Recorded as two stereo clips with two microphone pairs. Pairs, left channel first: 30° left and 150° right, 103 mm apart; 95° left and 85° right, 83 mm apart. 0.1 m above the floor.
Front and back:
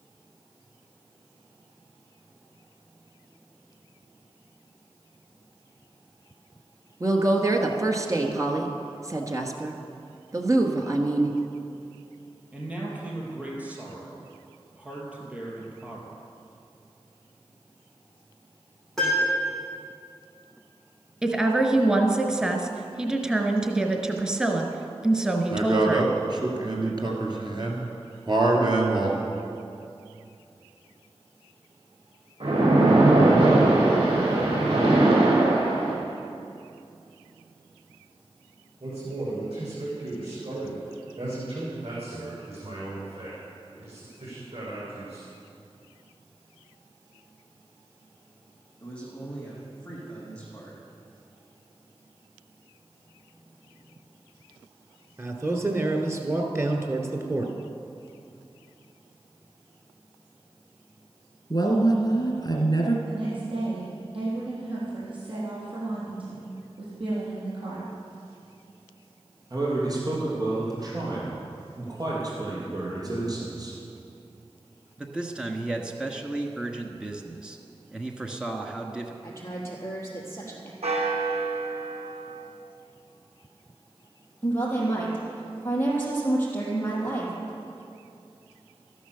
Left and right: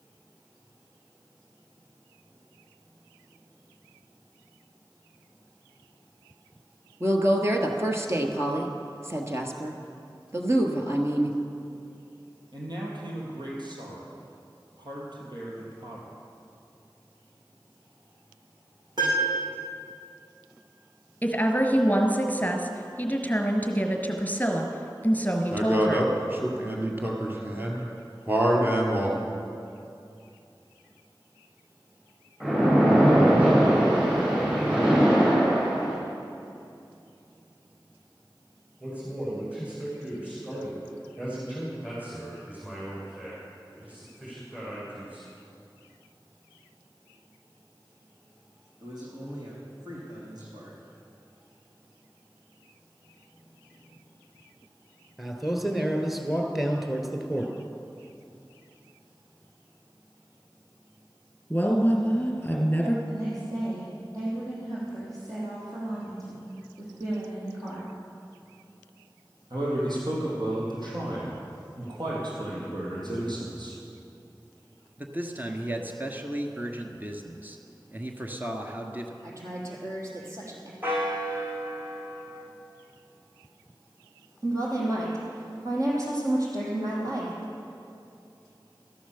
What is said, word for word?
We'll go there the first day, Polly, said Jasper. The Louvre, I mean. And now came a great sorrow, hard to bear to Polly. If ever he won success, he determined to give it to Priscilla, and so he told her. I got up, shook Andy Tucker's hand, hard and long. What's more, the two spectators started as he took. That, sir, is my own affair. It is sufficient that I do so. It was only a freak on his part. Athos and Aramis walked down towards the port. Well, my lad, I've never... The next day, Edward and Humphrey set off for London with Billy in the car. However, he spoke well of the trial and quite explained Bernard's innocence. But this time he had specially urgent business, and he foresaw how difficult... I tried to urge that such an... And well they might, for I never saw so much dirt in my life.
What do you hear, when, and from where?
7.0 s a woman speaking: 120° right, 1.4 m
12.5 s a man speaking: 75° right, 3 m
19.0 s a piano: 55° right, 5 m
21.2 s a woman speaking: 135° left, 1.2 m
25.5 s a man speaking: 140° right, 2 m
32.4 s a splash: 160° right, 5 m
38.8 s a man speaking: 155° right, 6.5 m
41.8 s a man speaking: 155° right, 6.5 m
48.8 s a man speaking: 50° right, 5.5 m
55.2 s a man speaking: 170° right, 1.5 m
61.5 s a woman speaking: 35° left, 2 m
63.1 s a woman speaking: 125° right, 4.5 m
69.5 s a man speaking: 105° right, 4 m
75.0 s a man speaking: 85° right, 1.2 m
79.2 s a woman speaking: 35° right, 3.5 m
80.8 s a bell: 150° right, 1.6 m
84.4 s a woman speaking: 40° right, 4 m